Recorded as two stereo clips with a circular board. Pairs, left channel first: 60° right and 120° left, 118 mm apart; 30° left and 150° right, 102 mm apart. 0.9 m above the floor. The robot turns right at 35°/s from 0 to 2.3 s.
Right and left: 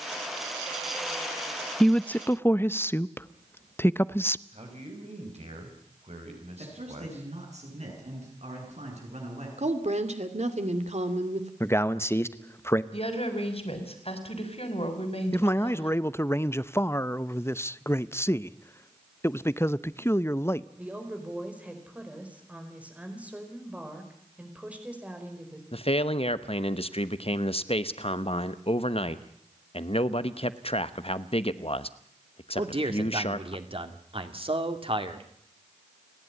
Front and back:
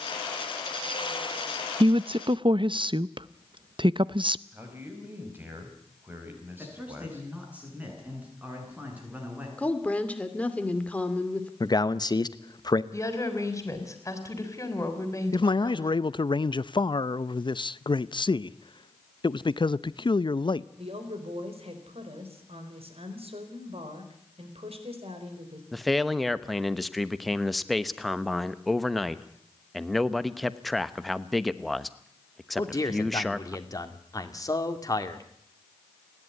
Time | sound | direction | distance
1.8 | a woman speaking | 145° right | 0.6 m
4.5 | a man speaking | 140° left | 6 m
6.6 | a man speaking | 135° left | 8.5 m
9.6 | a woman speaking | 105° left | 2.5 m
11.6 | a man speaking | straight ahead | 0.9 m
12.9 | a woman speaking | 30° right | 4 m
15.3 | a man speaking | 5° left | 0.5 m
20.8 | a woman speaking | 160° right | 4.5 m
25.7 | a man speaking | 60° right | 1.0 m
32.6 | a man speaking | 85° left | 2 m